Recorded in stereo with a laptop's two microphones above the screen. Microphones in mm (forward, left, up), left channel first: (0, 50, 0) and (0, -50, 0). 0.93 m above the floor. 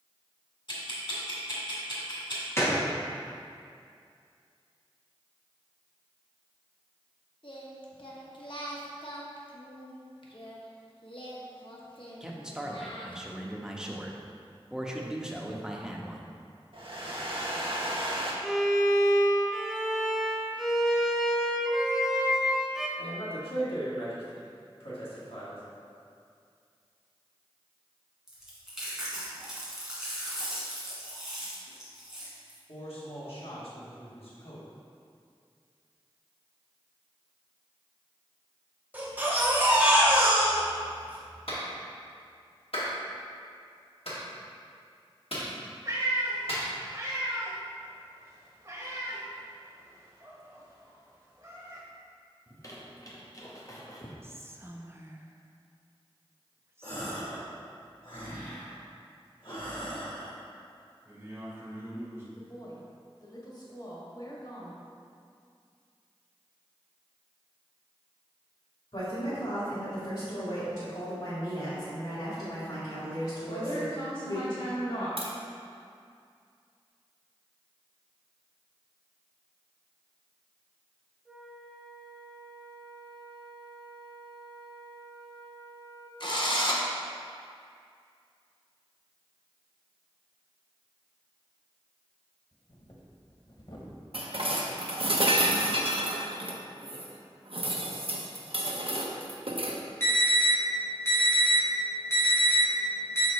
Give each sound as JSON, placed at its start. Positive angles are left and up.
{"t": 0.7, "sound": "ticking", "side_deg": 55, "distance_m": 2.0}
{"t": 2.6, "sound": "a gunshot", "side_deg": 25, "distance_m": 0.9}
{"t": 7.4, "sound": "singing", "side_deg": 60, "distance_m": 1.0}
{"t": 12.2, "sound": "a man speaking", "side_deg": -5, "distance_m": 0.9}
{"t": 16.7, "sound": "a hair dryer", "side_deg": -60, "distance_m": 0.9}
{"t": 18.4, "sound": "a violin", "side_deg": -5, "distance_m": 0.5}
{"t": 23.0, "sound": "a man speaking", "side_deg": 70, "distance_m": 2.0}
{"t": 28.3, "sound": "chewing", "side_deg": -5, "distance_m": 1.6}
{"t": 32.7, "sound": "a man speaking", "side_deg": 75, "distance_m": 1.9}
{"t": 38.9, "sound": "a baby crying", "side_deg": -20, "distance_m": 1.0}
{"t": 41.5, "sound": "a clap", "side_deg": 75, "distance_m": 2.0}
{"t": 45.9, "sound": "a cat meowing", "side_deg": -35, "distance_m": 0.9}
{"t": 52.5, "sound": "a squeak", "side_deg": 35, "distance_m": 0.8}
{"t": 54.2, "sound": "whispering", "side_deg": -25, "distance_m": 0.7}
{"t": 56.8, "sound": "a gasp", "side_deg": 60, "distance_m": 1.9}
{"t": 61.0, "sound": "a man speaking", "side_deg": -25, "distance_m": 2.0}
{"t": 62.4, "sound": "a woman speaking", "side_deg": 45, "distance_m": 1.8}
{"t": 68.9, "sound": "a woman speaking", "side_deg": 55, "distance_m": 2.0}
{"t": 73.5, "sound": "a woman speaking", "side_deg": 50, "distance_m": 2.0}
{"t": 75.2, "sound": "tapping", "side_deg": -65, "distance_m": 1.3}
{"t": 81.2, "sound": "a flute", "side_deg": 0, "distance_m": 0.7}
{"t": 86.2, "sound": "a drill", "side_deg": 50, "distance_m": 0.8}
{"t": 92.5, "sound": "breathing", "side_deg": 45, "distance_m": 1.0}
{"t": 94.1, "sound": "dishes clattering", "side_deg": -65, "distance_m": 0.7}
{"t": 100.0, "sound": "an alarm", "side_deg": 25, "distance_m": 1.5}